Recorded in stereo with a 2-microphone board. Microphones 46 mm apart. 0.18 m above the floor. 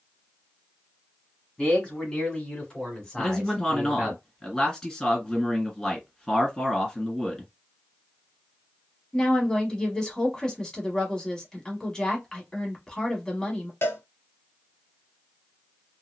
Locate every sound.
1.6 s a man speaking: 20° left (ahead or behind), 1.5 m; by 4.2 s 5° left (ahead or behind), 1.4 m
3.2 s a man speaking: 10° left (ahead or behind), 1.8 m
9.1 s a woman speaking: 15° left (ahead or behind), 1.0 m
13.8 s a cowbell: 60° left (ahead or behind), 0.7 m